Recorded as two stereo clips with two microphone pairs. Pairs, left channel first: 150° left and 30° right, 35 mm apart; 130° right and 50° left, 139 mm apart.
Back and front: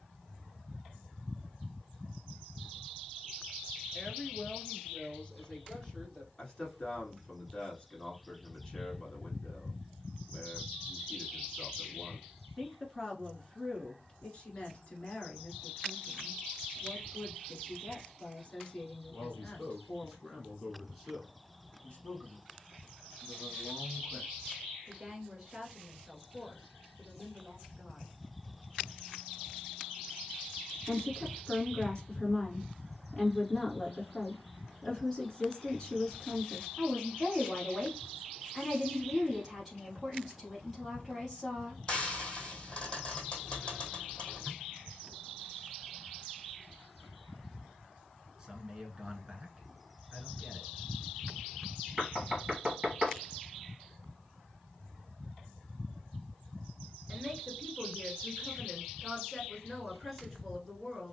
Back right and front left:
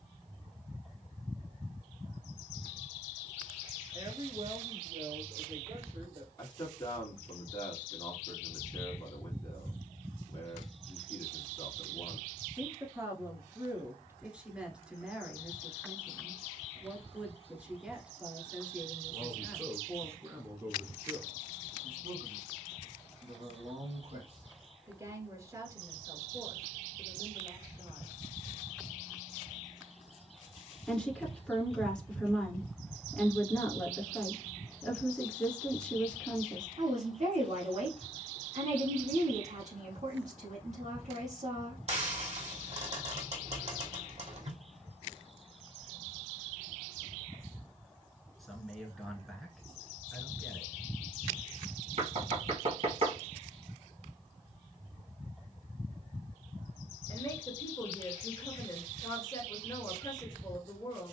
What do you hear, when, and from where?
3.9 s a woman speaking: 95° left, 1.3 m; by 6.3 s 80° left, 2.5 m
6.4 s a man speaking: 165° right, 1.4 m
12.6 s a woman speaking: 110° left, 1.2 m
14.2 s a woman speaking: 130° left, 1.3 m
19.1 s a man speaking: 75° left, 1.1 m
21.8 s a man speaking: 85° left, 2.5 m
24.9 s a woman speaking: 60° left, 1.5 m
30.9 s a woman speaking: 160° left, 1.4 m
36.8 s a woman speaking: 55° left, 2 m
41.9 s frying: 85° left, 1.7 m
48.4 s a man speaking: 40° right, 1.1 m
52.0 s knocking: 50° left, 2.0 m
57.1 s a woman speaking: 135° right, 1.7 m